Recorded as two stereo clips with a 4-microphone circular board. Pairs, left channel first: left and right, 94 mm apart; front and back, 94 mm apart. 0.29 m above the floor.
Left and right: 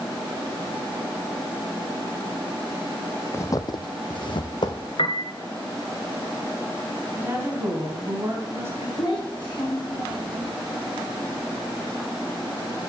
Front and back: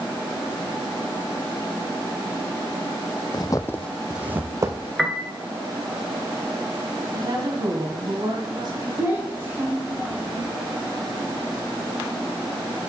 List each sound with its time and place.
3.3 s footsteps: 35° left, 0.6 m; by 4.8 s 130° left, 0.9 m
5.0 s a piano: 90° left, 0.7 m
7.2 s a woman speaking: 150° right, 2.5 m
9.0 s a child speaking: 115° left, 2 m